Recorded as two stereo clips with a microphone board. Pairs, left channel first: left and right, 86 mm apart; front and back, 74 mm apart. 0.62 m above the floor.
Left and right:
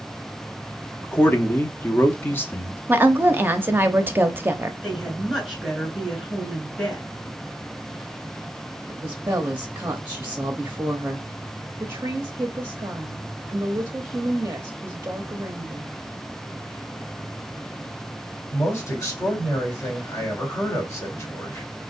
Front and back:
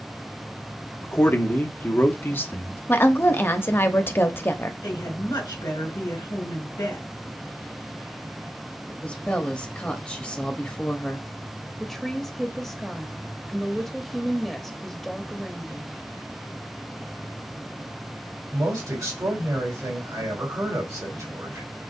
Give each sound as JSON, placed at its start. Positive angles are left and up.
{"t": 1.0, "sound": "a man speaking", "azimuth_deg": 40, "distance_m": 0.8}
{"t": 2.9, "sound": "a woman speaking", "azimuth_deg": -40, "distance_m": 0.7}
{"t": 4.8, "sound": "a woman speaking", "azimuth_deg": 5, "distance_m": 2.5}
{"t": 8.9, "sound": "a woman speaking", "azimuth_deg": -55, "distance_m": 0.7}
{"t": 11.8, "sound": "a woman speaking", "azimuth_deg": -90, "distance_m": 0.7}
{"t": 18.5, "sound": "a man speaking", "azimuth_deg": 150, "distance_m": 1.8}